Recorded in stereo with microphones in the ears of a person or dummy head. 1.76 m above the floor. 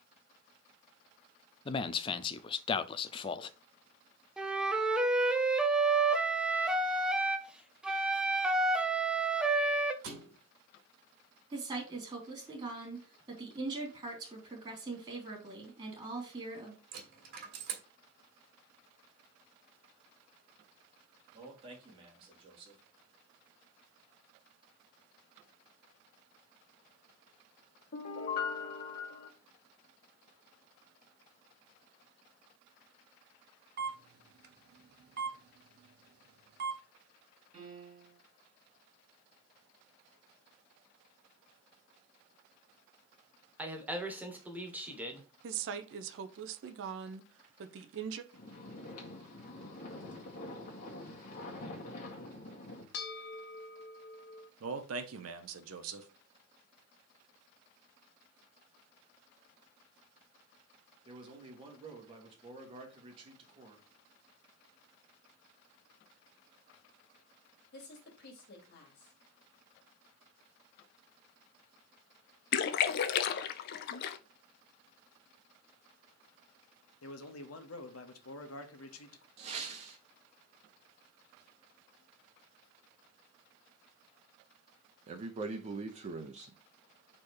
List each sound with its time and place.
1.6 s a man speaking: 30° left (ahead or behind), 0.5 m
4.4 s a flute: 10° right (ahead or behind), 0.7 m
10.0 s a thud: 65° right (ahead or behind), 3 m
11.5 s a woman speaking: 20° right (ahead or behind), 3.5 m
16.9 s a dropped coin: 60° right (ahead or behind), 2.5 m
21.3 s a man speaking: 30° right (ahead or behind), 3 m
27.9 s a piano: 50° left (ahead or behind), 1.3 m
33.8 s a camera shutter: 50° right (ahead or behind), 1.1 m
37.5 s a piano: 25° right (ahead or behind), 3.5 m
43.6 s a woman speaking: 10° right (ahead or behind), 1.3 m
45.4 s a woman speaking: 65° right (ahead or behind), 0.8 m
48.3 s snoring: 50° left (ahead or behind), 1.9 m
52.9 s a bell: 65° left (ahead or behind), 1.3 m
54.6 s a man speaking: 80° right, 1.1 m
61.0 s a man speaking: 30° right (ahead or behind), 2.5 m
67.7 s a woman speaking: 55° left (ahead or behind), 2.5 m
72.5 s a splash: 55° left (ahead or behind), 0.5 m
77.0 s a man speaking: 85° left, 1.2 m
79.4 s a whoosh: 35° right (ahead or behind), 1.7 m
85.1 s a man speaking: 40° right (ahead or behind), 0.8 m